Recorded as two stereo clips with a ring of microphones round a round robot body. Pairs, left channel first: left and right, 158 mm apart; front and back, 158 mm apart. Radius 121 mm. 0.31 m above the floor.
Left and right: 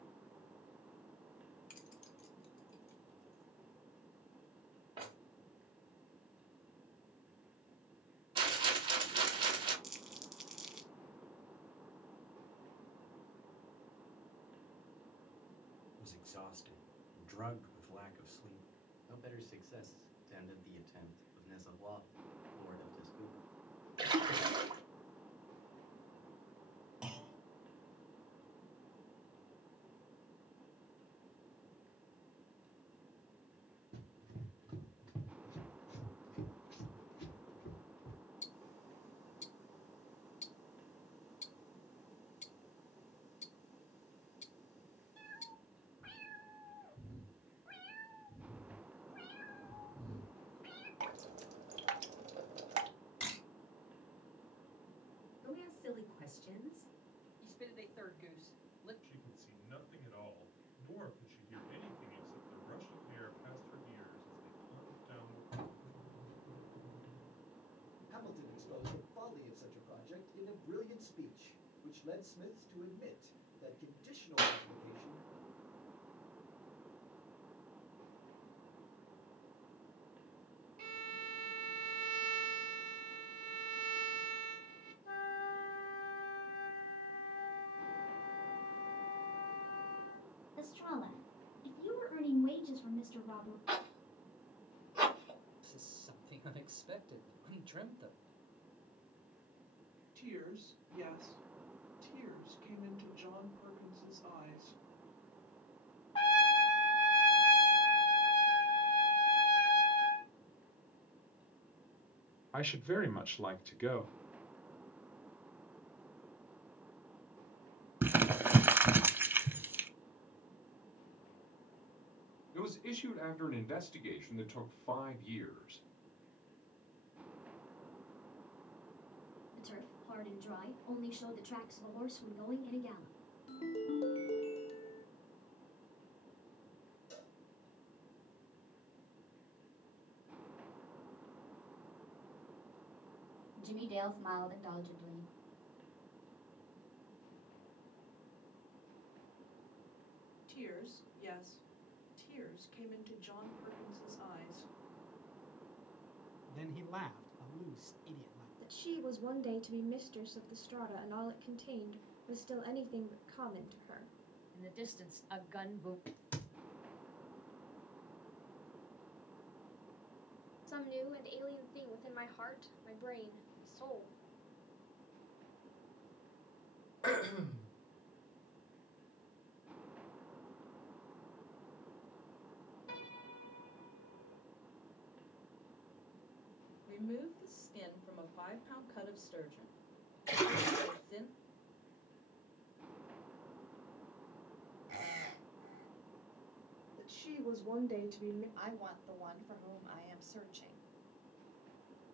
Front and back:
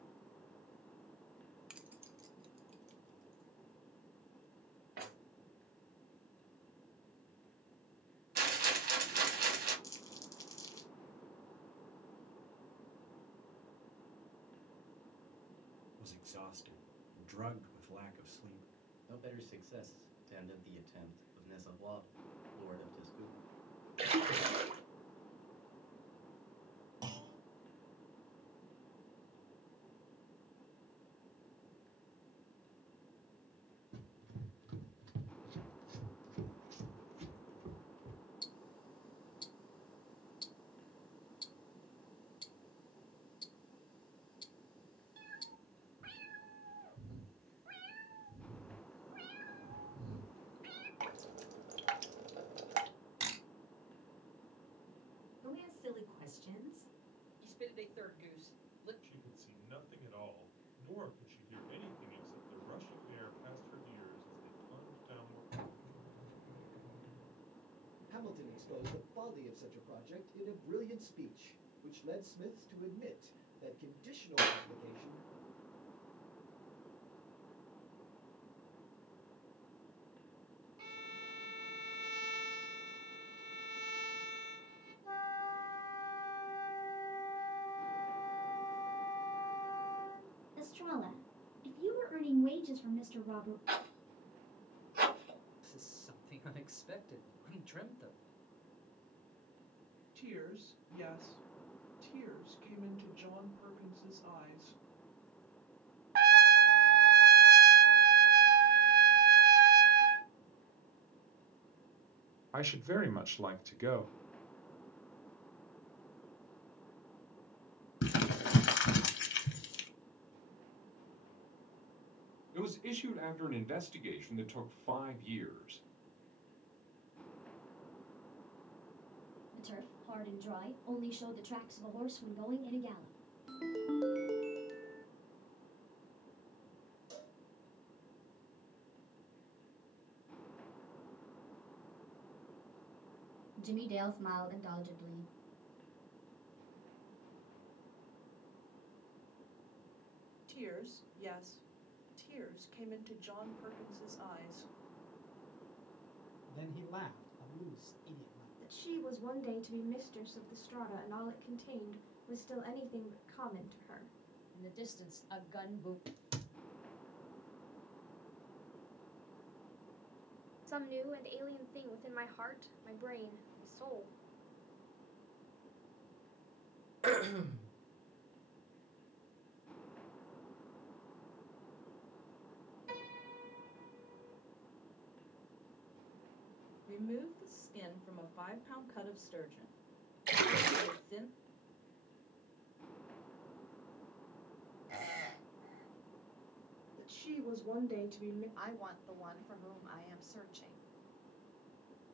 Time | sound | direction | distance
1.7 | keys jangling | 95° left | 1.0 m
8.3 | a rattle | 155° right | 1.5 m
9.8 | crumpling | 5° right | 1.2 m
16.0 | a man speaking | 170° left | 1.6 m
19.1 | a man speaking | 175° right | 1.7 m
24.0 | a splash | 140° right | 0.8 m
27.0 | a clunk | 170° right | 0.5 m
33.9 | running footsteps | 135° right | 0.9 m
38.4 | ticking | 60° left | 0.8 m
45.2 | a cat meowing | 175° left | 0.9 m
51.0 | dripping | 135° right | 0.5 m
53.2 | a camera shutter | 140° left | 2.5 m
55.4 | a woman speaking | 130° left | 2.5 m
57.4 | a man speaking | 170° left | 1.3 m
59.0 | a man speaking | 135° left | 2.5 m
65.5 | a sliding door | 160° right | 2.5 m
68.1 | a man speaking | straight behind | 1.4 m
74.4 | a clap | 160° right | 2 m
80.8 | a violin | 115° right | 0.7 m
85.0 | a flute | 70° left | 1.2 m
90.6 | a woman speaking | 150° left | 1.7 m
93.7 | a zipper | 175° right | 2 m
95.6 | a man speaking | 100° right | 1.1 m
100.2 | a woman speaking | 155° right | 1.6 m
106.2 | a trumpet | 160° left | 0.6 m
112.5 | a man speaking | 155° left | 0.8 m
118.0 | crumpling | 10° right | 0.5 m
122.5 | a man speaking | 150° left | 1.9 m
129.5 | a woman speaking | 125° left | 2.5 m
133.5 | a ringtone | 90° left | 0.7 m
137.1 | a cowbell | 120° left | 2 m
143.6 | a woman speaking | 150° right | 2 m
150.5 | a woman speaking | 110° left | 1.6 m
156.5 | a man speaking | 5° right | 1.0 m
158.6 | a woman speaking | 65° right | 1.4 m
164.5 | a woman speaking | 20° right | 1.0 m
166.1 | a crack | 160° left | 1.1 m
170.7 | a woman speaking | 120° left | 0.9 m
177.0 | throat clearing | 145° left | 1.2 m
182.9 | a piano | 160° left | 2 m
186.9 | a woman speaking | 75° left | 1.2 m
190.3 | a splash | 165° left | 1.0 m
194.9 | a squeak | 135° right | 1.6 m
197.0 | a woman speaking | 140° right | 1.9 m
198.6 | a woman speaking | 90° right | 1.2 m